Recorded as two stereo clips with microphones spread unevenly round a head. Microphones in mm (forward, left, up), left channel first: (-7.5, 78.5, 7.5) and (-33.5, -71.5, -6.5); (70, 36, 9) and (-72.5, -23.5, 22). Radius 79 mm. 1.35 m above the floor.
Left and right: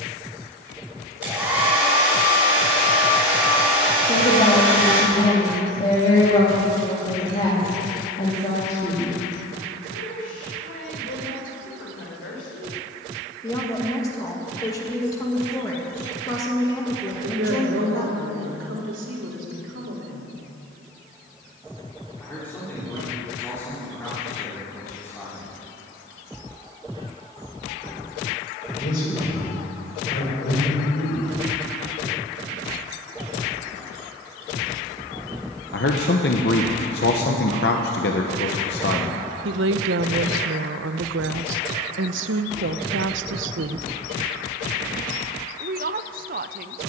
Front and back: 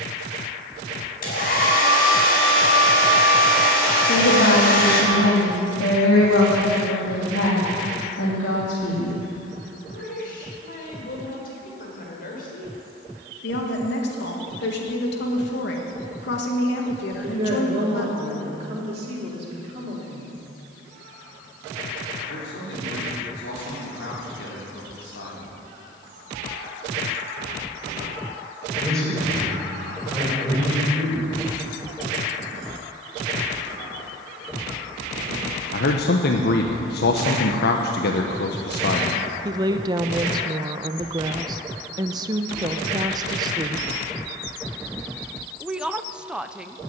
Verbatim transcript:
Very well for that. I love sweets. Fish may belong to different predators. Well, that next hole, it should be the twenty-fourth, crossing the Everglade and joining the Beltline will come to see what has become of him. There's something wrong. It's all seem to crash together at perfect timing. This could be an open. I heard something breathe, saw something crouched together close beside him. He lay down once more on the grass and soon fell fast asleep. We are starting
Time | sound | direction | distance
1.2 | a hair dryer | 15° right | 6 m
4.0 | a woman speaking | 25° left | 2.5 m
9.9 | a woman speaking | 60° left | 4.5 m
13.4 | a woman speaking | 5° left | 2.0 m
17.1 | a woman speaking | 100° right | 3.5 m
22.2 | a man speaking | straight ahead | 3.5 m
28.8 | a man speaking | 110° left | 6.5 m
35.7 | a man speaking | 45° left | 1.0 m
39.5 | a woman speaking | 90° right | 0.6 m
45.6 | a woman speaking | 70° right | 0.7 m